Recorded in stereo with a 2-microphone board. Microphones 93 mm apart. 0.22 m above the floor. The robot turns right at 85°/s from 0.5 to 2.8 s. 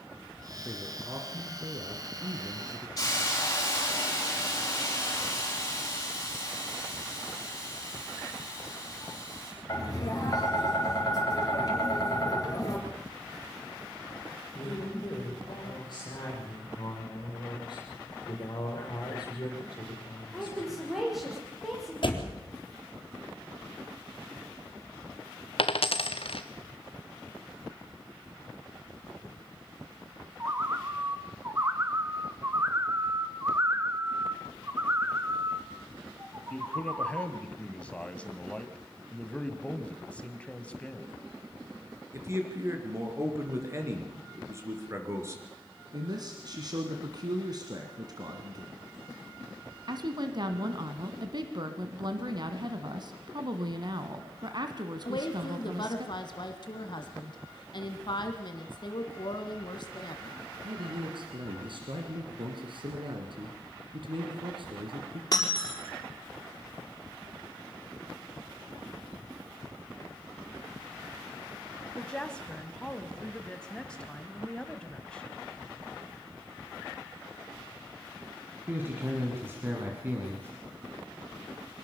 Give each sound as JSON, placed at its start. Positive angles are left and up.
{"t": 0.7, "sound": "a man speaking", "azimuth_deg": 170, "distance_m": 2.0}
{"t": 3.0, "sound": "a hiss", "side_deg": 35, "distance_m": 8.5}
{"t": 9.7, "sound": "tapping", "side_deg": 40, "distance_m": 4.0}
{"t": 14.5, "sound": "a woman speaking", "side_deg": 50, "distance_m": 6.0}
{"t": 20.3, "sound": "a woman speaking", "side_deg": -5, "distance_m": 8.5}
{"t": 22.0, "sound": "a door slam", "side_deg": 60, "distance_m": 3.5}
{"t": 25.6, "sound": "a dropped coin", "side_deg": 75, "distance_m": 1.0}
{"t": 30.4, "sound": "a bird", "side_deg": -30, "distance_m": 1.6}
{"t": 36.5, "sound": "a man speaking", "side_deg": 15, "distance_m": 1.5}
{"t": 42.1, "sound": "a man speaking", "side_deg": -30, "distance_m": 3.5}
{"t": 45.9, "sound": "a man speaking", "side_deg": -45, "distance_m": 2.0}
{"t": 49.9, "sound": "a woman speaking", "side_deg": -50, "distance_m": 1.5}
{"t": 55.0, "sound": "a woman speaking", "side_deg": 55, "distance_m": 1.9}
{"t": 60.6, "sound": "a man speaking", "side_deg": -60, "distance_m": 2.5}
{"t": 65.3, "sound": "breaking glass", "side_deg": 40, "distance_m": 7.5}
{"t": 72.0, "sound": "a woman speaking", "side_deg": 10, "distance_m": 1.1}
{"t": 78.7, "sound": "a man speaking", "side_deg": -25, "distance_m": 2.5}